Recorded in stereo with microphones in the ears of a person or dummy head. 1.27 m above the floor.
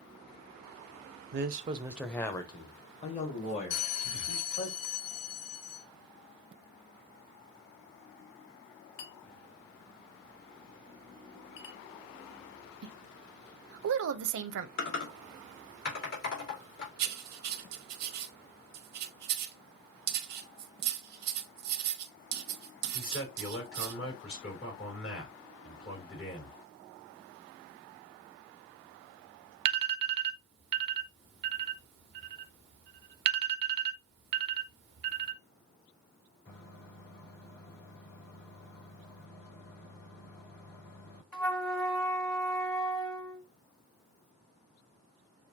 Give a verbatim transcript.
This was Mister Hammerton, a young lawyer. He's pres- A little of the same from... He set the electron microscope up on that and plugged it in.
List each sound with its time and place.
1.3 s a man speaking: 65° right (ahead or behind), 0.5 m; by 4.7 s 45° left (ahead or behind), 2.5 m
3.7 s a bell: 40° left (ahead or behind), 0.5 m
9.0 s a clink: 55° left (ahead or behind), 0.6 m
12.8 s a woman speaking: 75° right (ahead or behind), 0.5 m
14.8 s typing on a keyboard: 55° left (ahead or behind), 2 m
17.0 s writing: 60° right (ahead or behind), 0.8 m
22.9 s a man speaking: 55° left (ahead or behind), 3 m
29.6 s an alarm: 60° right (ahead or behind), 0.6 m
36.5 s a microwave: 50° left (ahead or behind), 3 m
41.3 s a flute: 5° left (ahead or behind), 1.8 m